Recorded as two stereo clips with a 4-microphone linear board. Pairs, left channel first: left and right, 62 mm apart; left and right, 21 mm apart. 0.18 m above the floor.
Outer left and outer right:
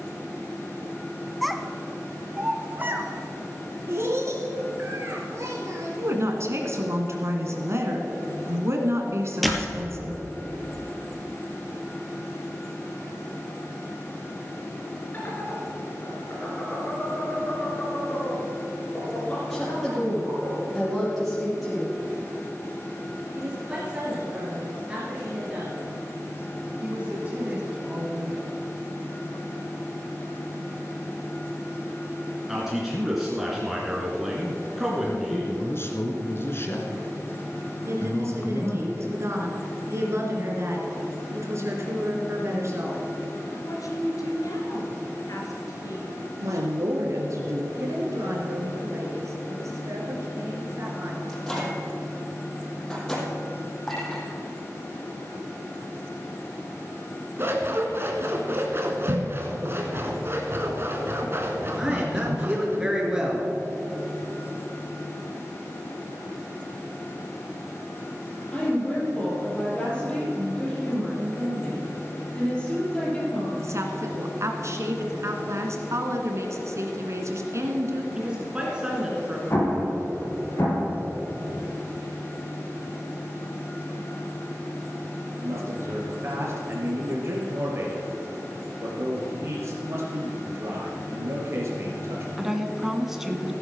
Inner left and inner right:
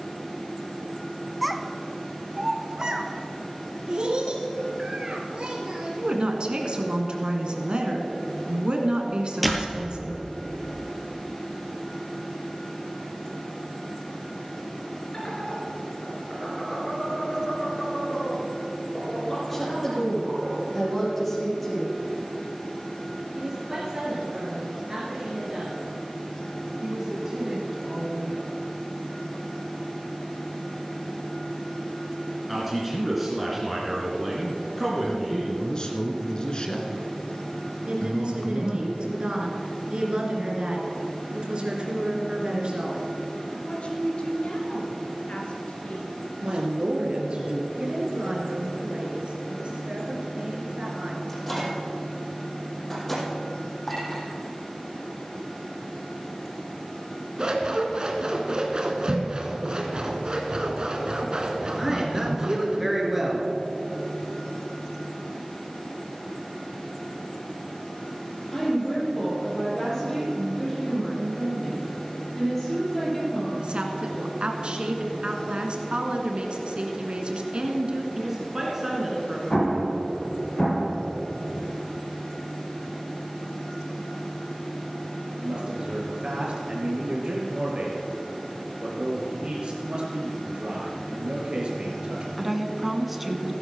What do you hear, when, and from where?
1.4 s a child speaking: centre (ahead or behind), 1.0 m; by 5.9 s 55° right (ahead or behind), 3 m
6.0 s a woman speaking: 50° right (ahead or behind), 2 m
9.4 s a door slam: centre (ahead or behind), 2.5 m
15.1 s laughter: 30° left (ahead or behind), 3 m
19.5 s a woman speaking: 5° left (ahead or behind), 4 m
23.4 s a woman speaking: 15° right (ahead or behind), 3 m
26.8 s a woman speaking: 20° right (ahead or behind), 1.8 m
32.5 s a man speaking: 5° right (ahead or behind), 1.8 m
35.0 s a man speaking: 40° left (ahead or behind), 1.9 m
37.9 s a woman speaking: 50° right (ahead or behind), 3 m
43.5 s a woman speaking: 65° left (ahead or behind), 2.5 m
46.4 s a woman speaking: 55° right (ahead or behind), 2.5 m
47.8 s a woman speaking: 55° right (ahead or behind), 3 m
51.3 s a microwave: 10° left (ahead or behind), 4.5 m
53.9 s a clink: 5° left (ahead or behind), 5 m
57.4 s scissors: 40° right (ahead or behind), 2 m
61.8 s a man speaking: 10° right (ahead or behind), 3 m
68.5 s a woman speaking: 15° left (ahead or behind), 6 m
73.6 s a woman speaking: 55° right (ahead or behind), 1.9 m
78.2 s a woman speaking: 15° right (ahead or behind), 2 m
79.5 s an explosion: 50° left (ahead or behind), 3.5 m
85.4 s a man speaking: 50° right (ahead or behind), 4 m
92.4 s a woman speaking: 5° right (ahead or behind), 1.4 m